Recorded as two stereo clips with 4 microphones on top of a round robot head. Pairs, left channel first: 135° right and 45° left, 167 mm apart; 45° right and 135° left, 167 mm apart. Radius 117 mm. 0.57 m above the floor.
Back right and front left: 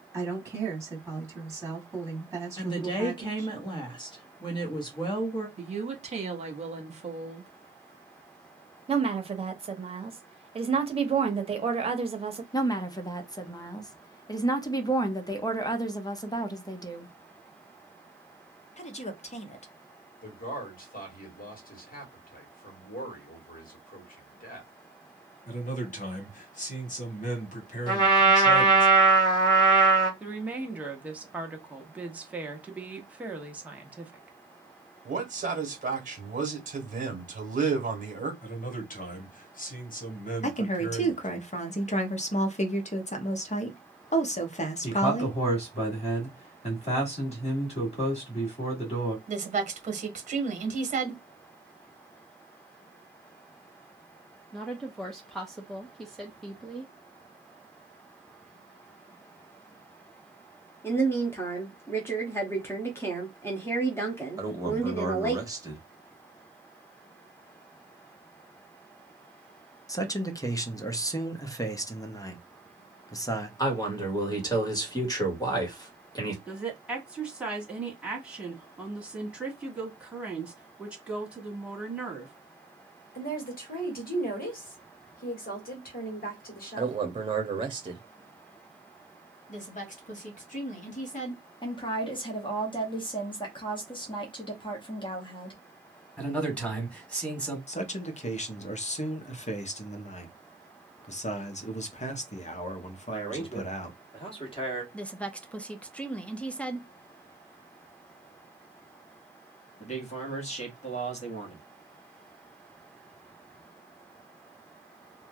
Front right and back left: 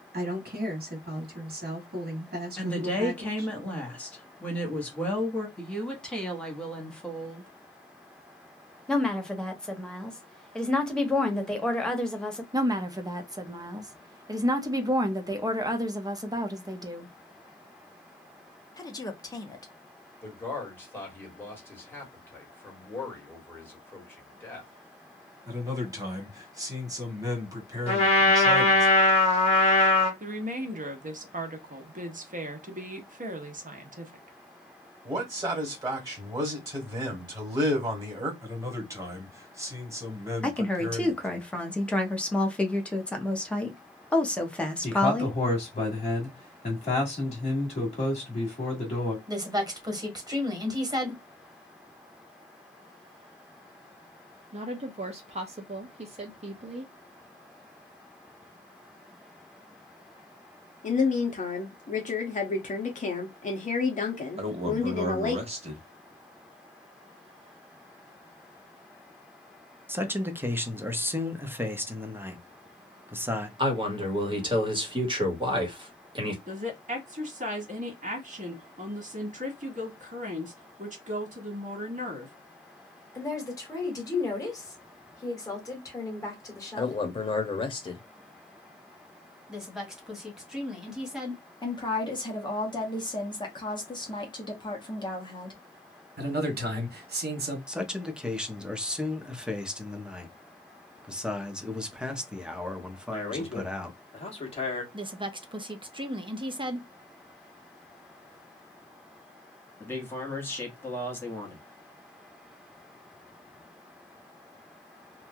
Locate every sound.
0.1 s a woman speaking: 120° left, 1.4 m
2.6 s a woman speaking: 120° right, 1.3 m
5.6 s a woman speaking: 40° left, 1.2 m
8.9 s a woman speaking: 40° left, 1.1 m
12.5 s a woman speaking: straight behind, 0.8 m
18.8 s a woman speaking: 105° right, 0.8 m
20.2 s a man speaking: 120° right, 1.7 m
25.5 s a man speaking: 160° right, 1.5 m
27.9 s a trumpet: 80° right, 1.7 m
30.2 s a woman speaking: 125° left, 1.0 m
35.0 s a man speaking: 70° left, 1.3 m
38.4 s a man speaking: 155° right, 1.3 m
40.4 s a woman speaking: 125° right, 0.8 m
44.8 s a man speaking: 90° right, 1.6 m
49.3 s a woman speaking: 75° left, 1.4 m
54.5 s a woman speaking: 135° left, 0.7 m
60.8 s a woman speaking: 65° right, 0.8 m
64.4 s a man speaking: 105° left, 1.4 m
69.9 s a man speaking: 170° right, 0.8 m
73.6 s a man speaking: 175° left, 1.5 m
76.5 s a woman speaking: 125° left, 1.7 m
83.2 s a woman speaking: 115° right, 1.6 m
86.8 s a man speaking: straight ahead, 0.8 m
89.5 s a woman speaking: 140° right, 1.7 m
91.6 s a woman speaking: 95° right, 1.0 m
96.2 s a man speaking: 140° left, 1.6 m
97.7 s a man speaking: 140° right, 0.8 m
103.1 s a man speaking: 90° right, 1.4 m
104.9 s a woman speaking: 150° left, 0.7 m
109.8 s a man speaking: 115° right, 1.3 m